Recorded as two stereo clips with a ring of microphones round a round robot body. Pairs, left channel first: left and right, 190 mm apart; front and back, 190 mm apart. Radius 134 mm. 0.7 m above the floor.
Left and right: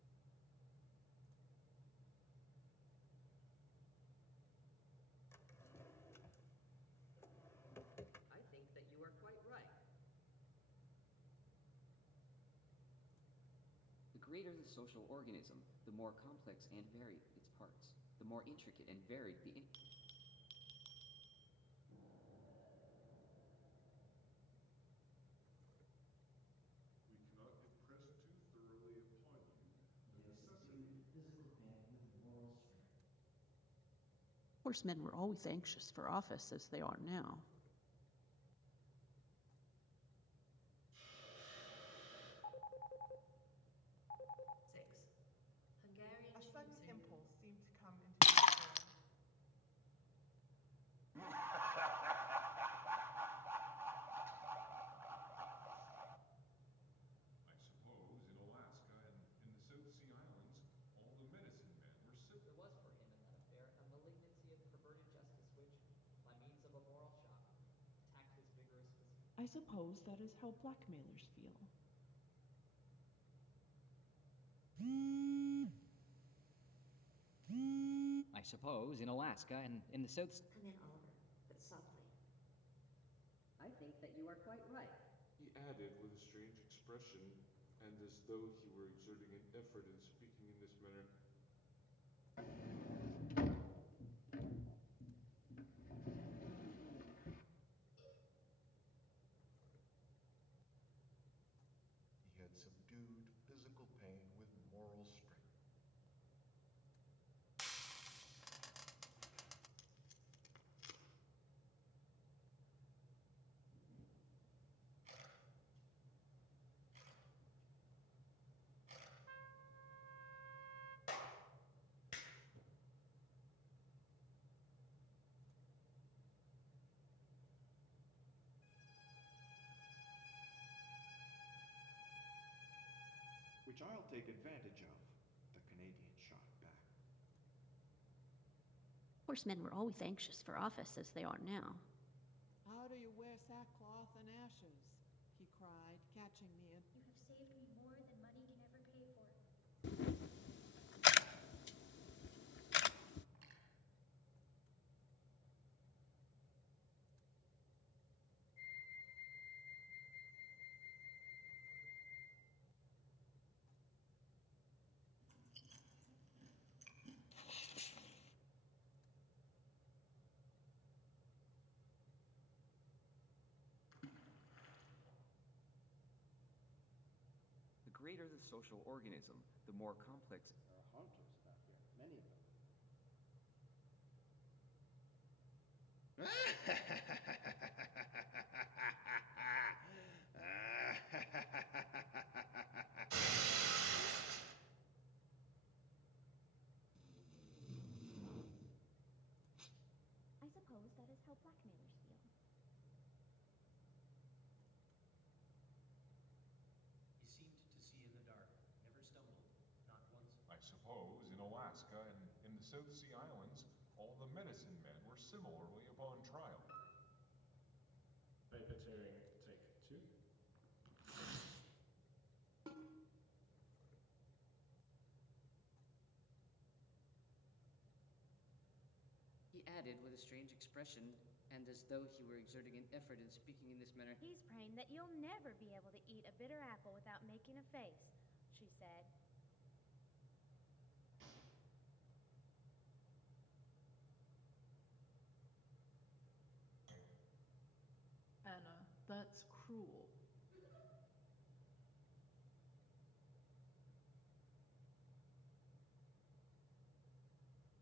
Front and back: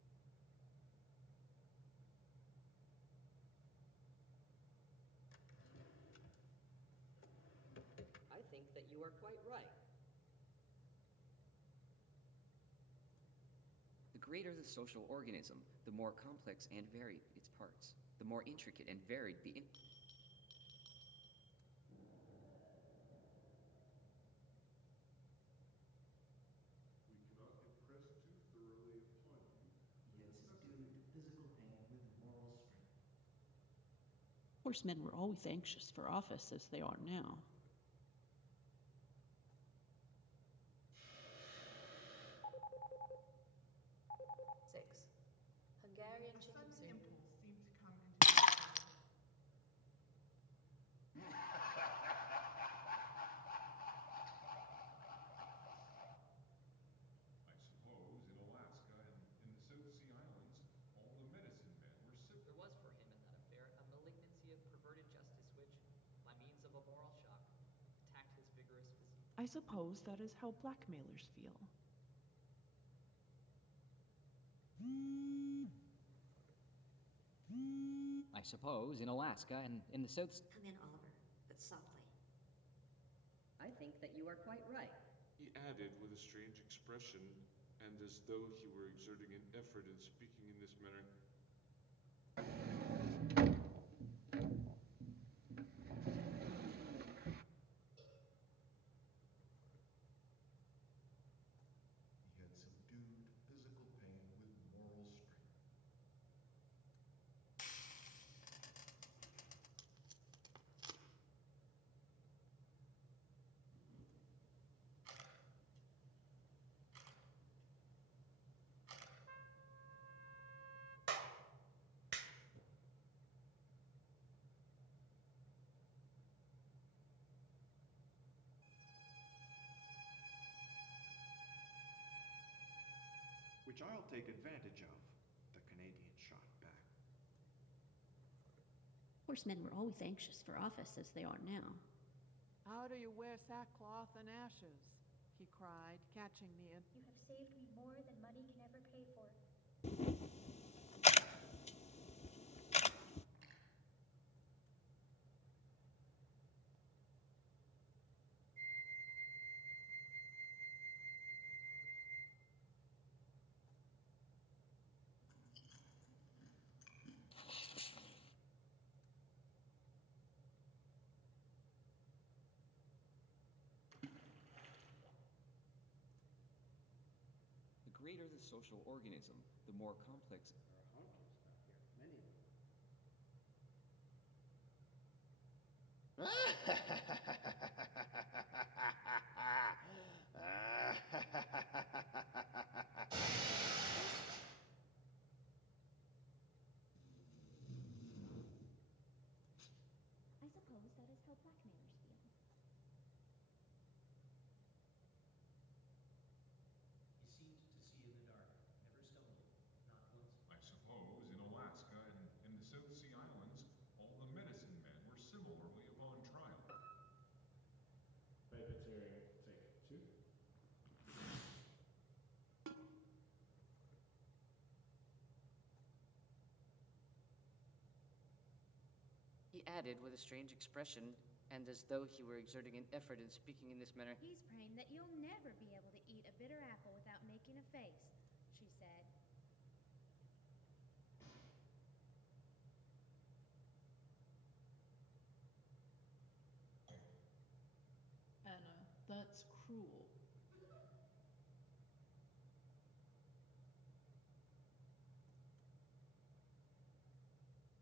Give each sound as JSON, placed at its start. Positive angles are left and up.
{"t": 5.3, "sound": "a drawer", "azimuth_deg": 15, "distance_m": 1.1}
{"t": 8.3, "sound": "a woman speaking", "azimuth_deg": 120, "distance_m": 1.9}
{"t": 14.1, "sound": "a man speaking", "azimuth_deg": 155, "distance_m": 0.9}
{"t": 19.7, "sound": "a bell", "azimuth_deg": -105, "distance_m": 1.8}
{"t": 21.9, "sound": "an explosion", "azimuth_deg": -120, "distance_m": 7.0}
{"t": 27.1, "sound": "a man speaking", "azimuth_deg": -95, "distance_m": 8.5}
{"t": 30.1, "sound": "a man speaking", "azimuth_deg": 165, "distance_m": 6.5}
{"t": 34.6, "sound": "a woman speaking", "azimuth_deg": 30, "distance_m": 0.5}
{"t": 40.9, "sound": "a hiss", "azimuth_deg": -125, "distance_m": 7.0}
{"t": 42.4, "sound": "a phone ringing", "azimuth_deg": 50, "distance_m": 1.1}
{"t": 44.7, "sound": "a woman speaking", "azimuth_deg": 110, "distance_m": 3.5}
{"t": 46.3, "sound": "a woman speaking", "azimuth_deg": -10, "distance_m": 3.0}
{"t": 48.2, "sound": "breaking glass", "azimuth_deg": 40, "distance_m": 0.8}
{"t": 51.1, "sound": "laughter", "azimuth_deg": -15, "distance_m": 1.5}
{"t": 57.5, "sound": "a man speaking", "azimuth_deg": -125, "distance_m": 4.0}
{"t": 62.5, "sound": "a man speaking", "azimuth_deg": 165, "distance_m": 3.0}
{"t": 69.4, "sound": "a woman speaking", "azimuth_deg": 90, "distance_m": 0.9}
{"t": 74.8, "sound": "a phone buzzing", "azimuth_deg": -50, "distance_m": 0.6}
{"t": 78.3, "sound": "a man speaking", "azimuth_deg": 50, "distance_m": 0.7}
{"t": 80.5, "sound": "a woman speaking", "azimuth_deg": 170, "distance_m": 2.5}
{"t": 83.6, "sound": "a woman speaking", "azimuth_deg": 165, "distance_m": 1.3}
{"t": 85.4, "sound": "a man speaking", "azimuth_deg": 165, "distance_m": 2.0}
{"t": 92.4, "sound": "a sliding door", "azimuth_deg": 145, "distance_m": 0.6}
{"t": 98.0, "sound": "a cowbell", "azimuth_deg": 120, "distance_m": 9.5}
{"t": 102.2, "sound": "a man speaking", "azimuth_deg": -5, "distance_m": 3.5}
{"t": 107.6, "sound": "frying", "azimuth_deg": 0, "distance_m": 1.3}
{"t": 109.8, "sound": "tape being pulled", "azimuth_deg": 115, "distance_m": 2.0}
{"t": 113.7, "sound": "a camera shutter", "azimuth_deg": -155, "distance_m": 3.5}
{"t": 119.3, "sound": "a trumpet", "azimuth_deg": -120, "distance_m": 0.6}
{"t": 121.1, "sound": "a clap", "azimuth_deg": 155, "distance_m": 2.5}
{"t": 122.5, "sound": "a whoosh", "azimuth_deg": -135, "distance_m": 4.0}
{"t": 128.6, "sound": "a violin", "azimuth_deg": 120, "distance_m": 10.0}
{"t": 133.7, "sound": "a man speaking", "azimuth_deg": -145, "distance_m": 1.7}
{"t": 139.3, "sound": "a woman speaking", "azimuth_deg": 5, "distance_m": 0.6}
{"t": 142.7, "sound": "a woman speaking", "azimuth_deg": 105, "distance_m": 0.7}
{"t": 146.9, "sound": "a woman speaking", "azimuth_deg": 80, "distance_m": 3.0}
{"t": 149.8, "sound": "a camera shutter", "azimuth_deg": 60, "distance_m": 0.5}
{"t": 153.3, "sound": "cutlery clinking", "azimuth_deg": -125, "distance_m": 3.5}
{"t": 158.6, "sound": "a flute", "azimuth_deg": 130, "distance_m": 3.0}
{"t": 165.2, "sound": "chewing", "azimuth_deg": -35, "distance_m": 4.5}
{"t": 167.3, "sound": "a sneeze", "azimuth_deg": 50, "distance_m": 1.0}
{"t": 173.9, "sound": "a splash", "azimuth_deg": 125, "distance_m": 4.5}
{"t": 177.9, "sound": "a man speaking", "azimuth_deg": 20, "distance_m": 0.9}
{"t": 180.7, "sound": "a man speaking", "azimuth_deg": -35, "distance_m": 1.8}
{"t": 186.2, "sound": "laughter", "azimuth_deg": 65, "distance_m": 1.0}
{"t": 193.1, "sound": "breaking glass", "azimuth_deg": -105, "distance_m": 1.9}
{"t": 196.9, "sound": "tape being pulled", "azimuth_deg": -5, "distance_m": 2.0}
{"t": 200.4, "sound": "a woman speaking", "azimuth_deg": 15, "distance_m": 1.2}
{"t": 207.2, "sound": "a man speaking", "azimuth_deg": -55, "distance_m": 5.0}
{"t": 210.5, "sound": "a man speaking", "azimuth_deg": -20, "distance_m": 4.0}
{"t": 216.7, "sound": "a piano", "azimuth_deg": 100, "distance_m": 4.0}
{"t": 218.5, "sound": "tearing paper", "azimuth_deg": -80, "distance_m": 5.0}
{"t": 222.7, "sound": "a snare drum", "azimuth_deg": -165, "distance_m": 2.0}
{"t": 229.5, "sound": "a man speaking", "azimuth_deg": 95, "distance_m": 1.1}
{"t": 234.2, "sound": "a woman speaking", "azimuth_deg": 10, "distance_m": 1.1}
{"t": 241.2, "sound": "a gunshot", "azimuth_deg": -80, "distance_m": 7.0}
{"t": 246.9, "sound": "a clunk", "azimuth_deg": -110, "distance_m": 3.5}
{"t": 248.4, "sound": "a woman speaking", "azimuth_deg": 20, "distance_m": 1.1}
{"t": 250.5, "sound": "a giggle", "azimuth_deg": -150, "distance_m": 8.5}